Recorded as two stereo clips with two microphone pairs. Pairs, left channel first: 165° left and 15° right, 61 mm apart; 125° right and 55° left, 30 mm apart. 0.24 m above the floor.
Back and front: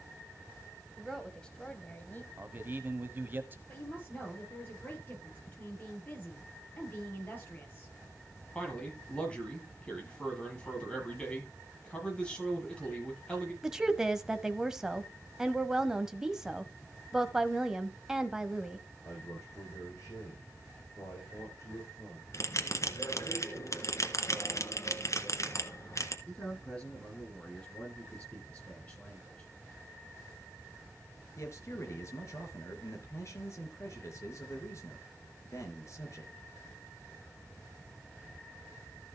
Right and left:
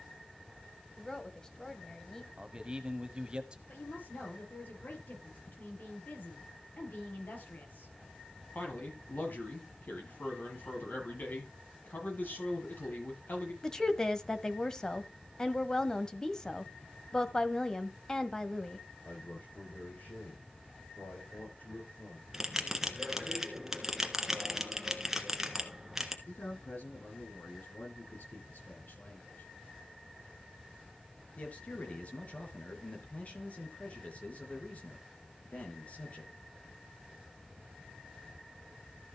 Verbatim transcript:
You wrote with extraordinary neat. I'll get even with you yet. But you must know that there is a great difference between being busy and being industrious. Finally, luxury, carried further and further every day, covered the soil of Italy with elegant... The truth is that they were so, and were well known to be so, both by William and by Louis. I blush for very shame, for I ought to have thought. He found present among the warriors one who could speak the Spanish language. The obscurity is much oftener in the passions and prejudices of the reasoner than in the subject.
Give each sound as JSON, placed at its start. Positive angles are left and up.
{"t": 1.0, "sound": "a woman speaking", "azimuth_deg": -110, "distance_m": 1.4}
{"t": 2.4, "sound": "a man speaking", "azimuth_deg": 20, "distance_m": 1.1}
{"t": 3.7, "sound": "a woman speaking", "azimuth_deg": -135, "distance_m": 6.0}
{"t": 8.6, "sound": "a man speaking", "azimuth_deg": -120, "distance_m": 7.0}
{"t": 13.6, "sound": "a woman speaking", "azimuth_deg": -85, "distance_m": 1.1}
{"t": 19.0, "sound": "a man speaking", "azimuth_deg": -155, "distance_m": 8.5}
{"t": 22.3, "sound": "a bell", "azimuth_deg": 135, "distance_m": 1.6}
{"t": 26.3, "sound": "a man speaking", "azimuth_deg": -125, "distance_m": 8.5}
{"t": 31.4, "sound": "a man speaking", "azimuth_deg": -160, "distance_m": 4.0}